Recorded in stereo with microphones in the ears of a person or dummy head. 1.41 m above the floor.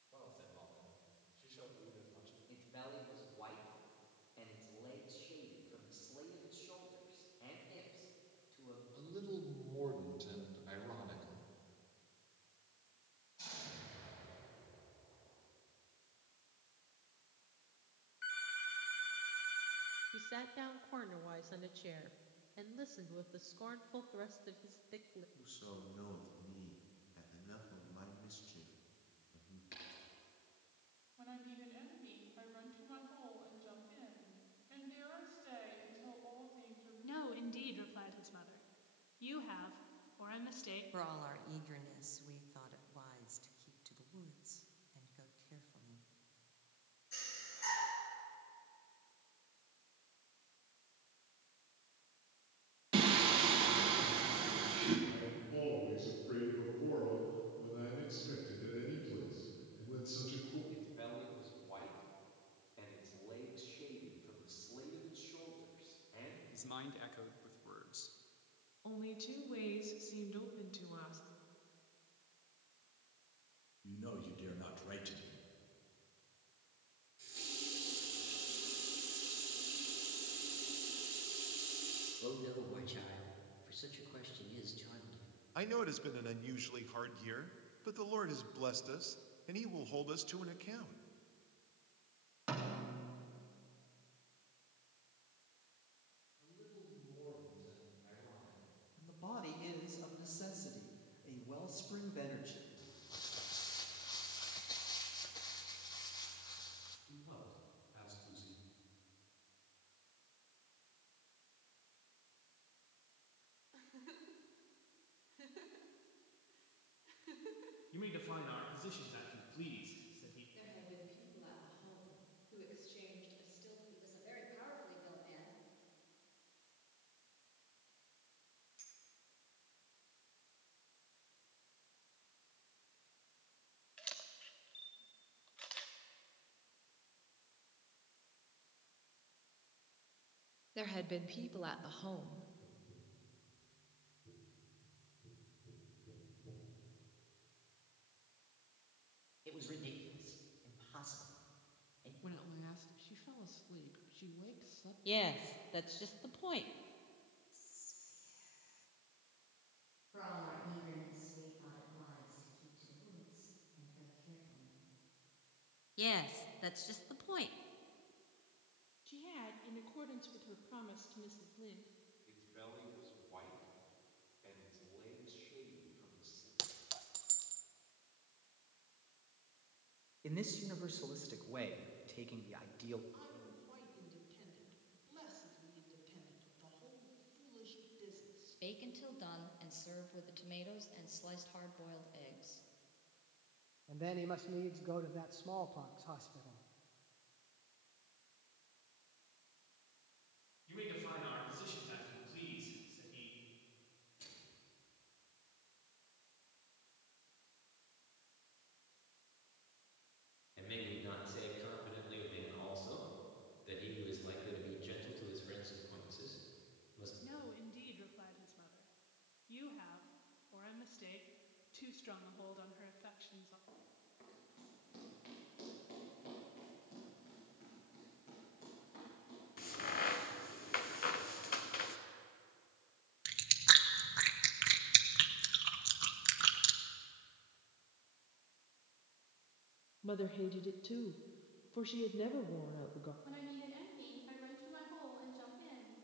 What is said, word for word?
Oh, said Malcolm. She showed me the punches. Its belly was white, and its legs shaded from the slit of its shoulders and hips to a A little mordant and ironical. He sat down cornerwise on a chair, and listened with a scornful thrust of his thick lips. Whoso knoweth me hath enough of my mischief. Mhm. When I meet an enemy, I run to my hole and jump in, and there I stay until all things are before No, indeed, replied his mother. You have, or I mistake. For all our eagerness, we thought it wise to keep to the woods and go carefully. I am always afraid of a quarrel when I am expected at any place, and when such a qu- Its belly was white, and its legs shaded from the slit of its shoulders and His mind echoed with words. Only two ways seemed open to us. You know you dare not write to me. Oh no, my child, for such a question is timely. I know it has been an unusually hard year, but the Lord has blessed us, and he will hold us to an account. A little mordant and ironical. And the body is, of necessity, a wellspring of energy. To what? Asked Lucy. You may define our positions as you please, said he. There had been people at the home who exchanged a still. He was a very powerfully built man. There had been people at the home. It was ridiculous, impossible. And when at last she fell asleep, she wakes up. Yes, that's just the point. For all our eagerness, we thought it wise to keep to the woods and go carefully. Yes, that's just the point. She had, in accordance with her promise to Missus Lynde. Its belly was white, and its legs shaded from the slit. In this universalistic way of taking the ideal, I am quite independent, blessedly independent of the whole foolish business. Bake until done and serve with the tomatoes and sliced hard-boiled eggs. And then he must needs go to that smallpox hospital. You may define our positions as you please, said he. And may we not say confidently of man also, that he who is likely to be gentle to his friends and acquaintances must. No, indeed, replied his mother. You have, or I mistake, too strong a hold on her affections. Mother hated it too, for she had never worn out regard. When I meet an enemy, I run to my hole and jump in.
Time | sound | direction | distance
0.1 | a man speaking | 5° left (ahead or behind) | 7.5 m
2.5 | a man speaking | 25° left (ahead or behind) | 3 m
8.9 | a man speaking | 20° right (ahead or behind) | 3 m
13.4 | an explosion | 20° left (ahead or behind) | 7.5 m
18.2 | a phone ringing | 75° left (ahead or behind) | 4 m
20.1 | a woman speaking | 55° right (ahead or behind) | 0.6 m
25.4 | a man speaking | 65° left (ahead or behind) | 1.5 m
29.7 | a dropped coin | 50° left (ahead or behind) | 3 m
31.2 | a woman speaking | 15° right (ahead or behind) | 3.5 m
37.0 | a woman speaking | 80° left | 0.9 m
40.9 | a woman speaking | 55° right (ahead or behind) | 1.0 m
47.1 | breathing | 75° left (ahead or behind) | 7.5 m
52.9 | singing | 25° right (ahead or behind) | 1.4 m
55.1 | a man speaking | 85° left | 3 m
60.7 | a man speaking | 25° left (ahead or behind) | 3.5 m
66.5 | a man speaking | 70° left (ahead or behind) | 0.8 m
68.8 | a woman speaking | 75° left (ahead or behind) | 1.5 m
73.8 | a man speaking | 70° left (ahead or behind) | 1.9 m
77.2 | a running tap | 10° right (ahead or behind) | 4 m
82.2 | a man speaking | 50° left (ahead or behind) | 2.5 m
85.5 | a man speaking | 65° right (ahead or behind) | 0.8 m
92.5 | a snare drum | 5° right (ahead or behind) | 2.5 m
96.4 | a man speaking | 50° left (ahead or behind) | 4 m
99.0 | a man speaking | 40° left (ahead or behind) | 1.7 m
102.8 | crumpling | 20° left (ahead or behind) | 1.0 m
107.1 | a man speaking | 70° left (ahead or behind) | 4.5 m
113.7 | a giggle | 35° right (ahead or behind) | 1.5 m
117.9 | a man speaking | 75° left (ahead or behind) | 1.1 m
120.5 | a woman speaking | 55° left (ahead or behind) | 3 m
123.9 | a woman speaking | 45° left (ahead or behind) | 4.5 m
128.8 | a clink | 25° left (ahead or behind) | 4.5 m
134.0 | a camera shutter | 10° left (ahead or behind) | 1.1 m
140.8 | a woman speaking | centre (ahead or behind) | 0.9 m
142.6 | tapping | 45° left (ahead or behind) | 8 m
149.4 | a man speaking | 15° left (ahead or behind) | 2.5 m
152.2 | a woman speaking | 70° left (ahead or behind) | 0.7 m
155.1 | a woman speaking | 30° left (ahead or behind) | 0.6 m
157.5 | whispering | 55° left (ahead or behind) | 0.7 m
160.1 | a woman speaking | 70° left (ahead or behind) | 5 m
166.0 | a woman speaking | 65° left (ahead or behind) | 0.6 m
169.1 | a woman speaking | 30° left (ahead or behind) | 0.8 m
172.2 | a man speaking | 10° left (ahead or behind) | 5.5 m
176.6 | a clink | 25° right (ahead or behind) | 0.7 m
180.2 | a man speaking | 10° right (ahead or behind) | 1.3 m
183.1 | a woman speaking | 30° right (ahead or behind) | 3.5 m
188.6 | a woman speaking | 40° left (ahead or behind) | 1.2 m
193.9 | a man speaking | 25° right (ahead or behind) | 0.5 m
200.7 | a man speaking | 85° left | 8 m
204.2 | a microwave | 45° left (ahead or behind) | 2.5 m
210.6 | a man speaking | 55° left (ahead or behind) | 3.5 m
217.2 | a woman speaking | 50° left (ahead or behind) | 0.9 m
223.7 | running footsteps | 40° left (ahead or behind) | 4.5 m
229.6 | a crack | 45° left (ahead or behind) | 0.7 m
233.2 | chewing | 55° right (ahead or behind) | 0.8 m
240.0 | a woman speaking | 30° left (ahead or behind) | 0.6 m
243.2 | a woman speaking | 20° left (ahead or behind) | 4 m